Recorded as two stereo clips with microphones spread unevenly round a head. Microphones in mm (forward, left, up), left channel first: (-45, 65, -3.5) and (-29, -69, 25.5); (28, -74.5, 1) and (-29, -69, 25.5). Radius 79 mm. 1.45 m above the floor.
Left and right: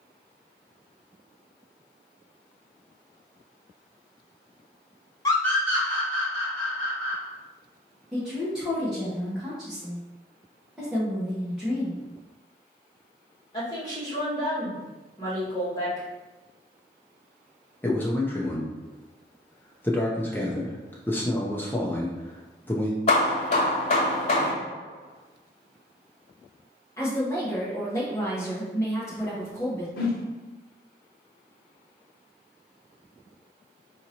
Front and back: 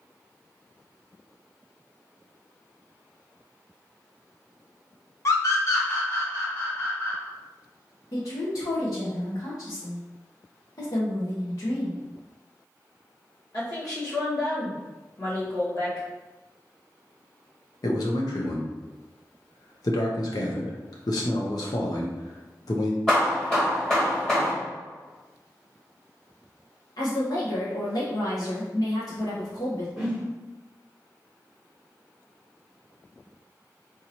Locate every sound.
5.2 s a scream: 35° left, 0.6 m; by 7.2 s 45° right, 1.4 m
8.1 s a woman speaking: 5° left, 1.1 m
13.5 s a woman speaking: 30° left, 1.9 m
17.8 s a man speaking: 20° left, 0.7 m
23.1 s hammering: 115° left, 1.4 m
27.0 s a woman speaking: 25° left, 1.1 m
30.0 s a whoosh: 100° left, 0.7 m